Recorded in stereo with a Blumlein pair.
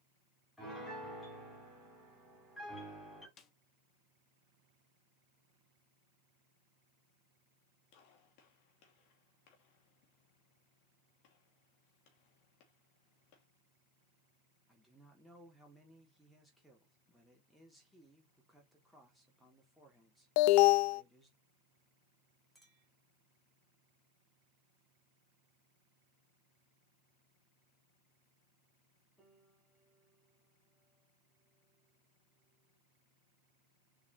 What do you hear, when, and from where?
0.6 s a piano: 5° left, 4.5 m
3.4 s a snare drum: 20° left, 1.4 m
7.9 s a gunshot: 45° left, 2.5 m
14.7 s a man speaking: straight ahead, 3.5 m
20.4 s an alarm: 45° left, 0.5 m
22.6 s a clink: straight ahead, 3.5 m
29.2 s a piano: 5° left, 4.5 m